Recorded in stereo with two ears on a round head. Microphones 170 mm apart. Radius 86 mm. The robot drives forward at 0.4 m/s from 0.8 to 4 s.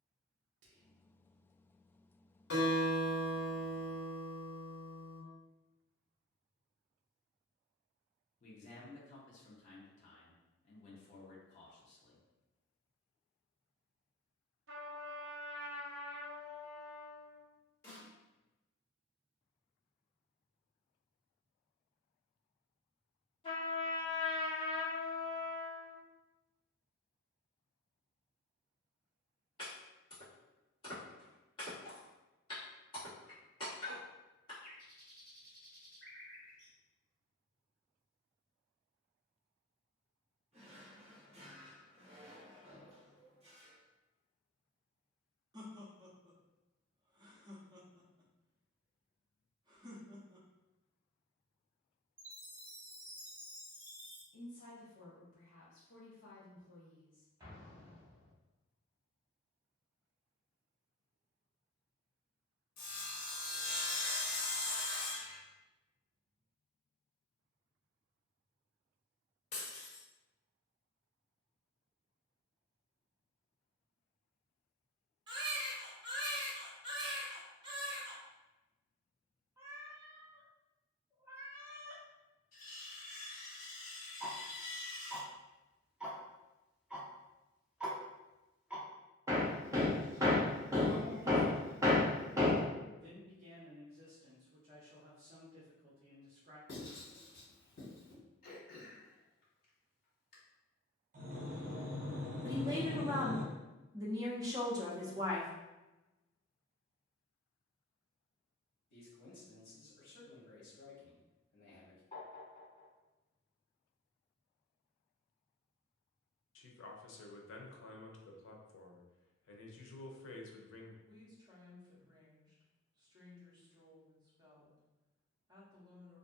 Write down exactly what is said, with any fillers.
We examine the compass from time to time and went forward cautiously. Inside the fort were perhaps forty-five employees. Which I shall have some difficulty in describing. But he laid it around the nearing shoulder of his wife. These coincidences are certainly very striking, and they have a... Chief officer would then climb onto the platform, and his usual phrase would ring... Lee's triumphant ranged. Strangers strolled and spelled. At the lone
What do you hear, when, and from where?
0.6 s whispering: 65° right (ahead or behind), 0.6 m; by 1.1 s 70° right (ahead or behind), 0.6 m
2.5 s a guitar: 65° left (ahead or behind), 1.5 m; by 5.2 s 85° left, 1.4 m
8.4 s a man speaking: 40° left (ahead or behind), 0.8 m
14.7 s a trumpet: 70° right (ahead or behind), 0.6 m
17.8 s a snare drum: 20° left (ahead or behind), 1.9 m
23.4 s a trumpet: 25° left (ahead or behind), 1.3 m
29.6 s chopping: 25° left (ahead or behind), 1.8 m
34.6 s a bird: 15° left (ahead or behind), 1.9 m
40.5 s a drawer: 35° right (ahead or behind), 0.7 m
45.5 s laughter: 25° right (ahead or behind), 0.7 m
52.2 s a chime: 10° right (ahead or behind), 0.8 m
54.3 s a woman speaking: 80° left, 0.7 m
57.4 s an explosion: 25° right (ahead or behind), 0.9 m
62.8 s sawing: 50° left (ahead or behind), 1.0 m
69.5 s breaking glass: 35° left (ahead or behind), 0.7 m
75.3 s a baby crying: 20° right (ahead or behind), 0.6 m
79.6 s a cat meowing: 15° right (ahead or behind), 0.5 m
82.5 s cutlery clinking: 50° left (ahead or behind), 1.2 m
84.2 s ticking: 5° right (ahead or behind), 0.5 m
89.3 s hammering: 15° right (ahead or behind), 0.6 m
93.0 s a man speaking: 45° right (ahead or behind), 0.6 m
96.7 s writing: 55° left (ahead or behind), 1.7 m
98.4 s throat clearing: 55° left (ahead or behind), 1.6 m
101.1 s breathing: 45° right (ahead or behind), 0.6 m
102.4 s a woman speaking: 20° right (ahead or behind), 0.6 m
108.9 s a man speaking: 65° left (ahead or behind), 0.9 m
112.1 s tapping: 25° left (ahead or behind), 1.9 m
116.5 s a man speaking: 70° left (ahead or behind), 0.6 m
121.1 s a woman speaking: 20° right (ahead or behind), 0.9 m